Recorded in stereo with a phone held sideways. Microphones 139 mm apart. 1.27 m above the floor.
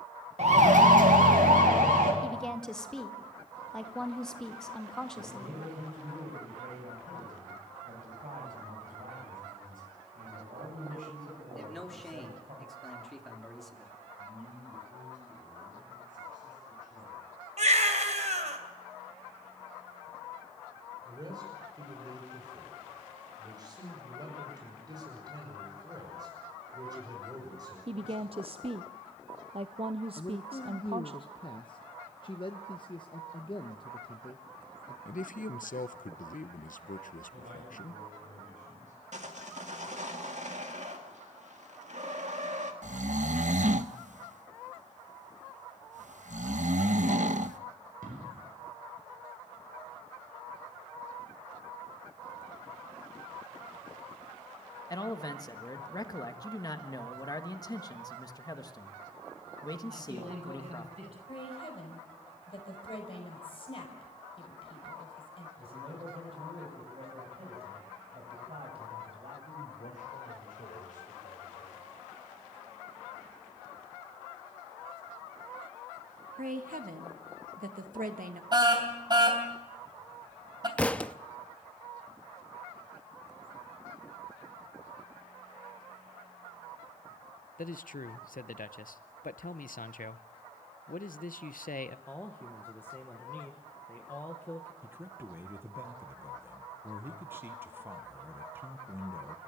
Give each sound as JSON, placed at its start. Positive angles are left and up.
{"t": 0.4, "sound": "a siren", "side_deg": -50, "distance_m": 2.0}
{"t": 2.2, "sound": "a woman speaking", "side_deg": 5, "distance_m": 1.9}
{"t": 5.2, "sound": "a man speaking", "side_deg": -80, "distance_m": 9.0}
{"t": 11.6, "sound": "a man speaking", "side_deg": 0, "distance_m": 3.0}
{"t": 14.2, "sound": "a man speaking", "side_deg": -70, "distance_m": 10.0}
{"t": 17.6, "sound": "a baby crying", "side_deg": -55, "distance_m": 3.0}
{"t": 21.1, "sound": "a man speaking", "side_deg": -30, "distance_m": 5.5}
{"t": 27.9, "sound": "a woman speaking", "side_deg": -45, "distance_m": 0.6}
{"t": 30.2, "sound": "a man speaking", "side_deg": 35, "distance_m": 0.9}
{"t": 35.0, "sound": "a man speaking", "side_deg": 75, "distance_m": 0.7}
{"t": 37.3, "sound": "a man speaking", "side_deg": -70, "distance_m": 9.5}
{"t": 39.1, "sound": "sawing", "side_deg": -60, "distance_m": 2.0}
{"t": 42.8, "sound": "snoring", "side_deg": -60, "distance_m": 0.7}
{"t": 48.0, "sound": "an explosion", "side_deg": -90, "distance_m": 5.0}
{"t": 54.9, "sound": "a man speaking", "side_deg": 25, "distance_m": 1.4}
{"t": 59.9, "sound": "a man speaking", "side_deg": -45, "distance_m": 8.0}
{"t": 61.3, "sound": "a woman speaking", "side_deg": 40, "distance_m": 5.0}
{"t": 65.6, "sound": "a man speaking", "side_deg": -45, "distance_m": 8.5}
{"t": 69.5, "sound": "a man speaking", "side_deg": 65, "distance_m": 4.5}
{"t": 76.4, "sound": "a woman speaking", "side_deg": -75, "distance_m": 1.7}
{"t": 78.5, "sound": "a car horn", "side_deg": -30, "distance_m": 3.0}
{"t": 80.8, "sound": "a thud", "side_deg": 10, "distance_m": 0.6}
{"t": 87.6, "sound": "a man speaking", "side_deg": 80, "distance_m": 0.6}
{"t": 92.1, "sound": "a man speaking", "side_deg": 15, "distance_m": 1.4}
{"t": 94.8, "sound": "a man speaking", "side_deg": -15, "distance_m": 1.2}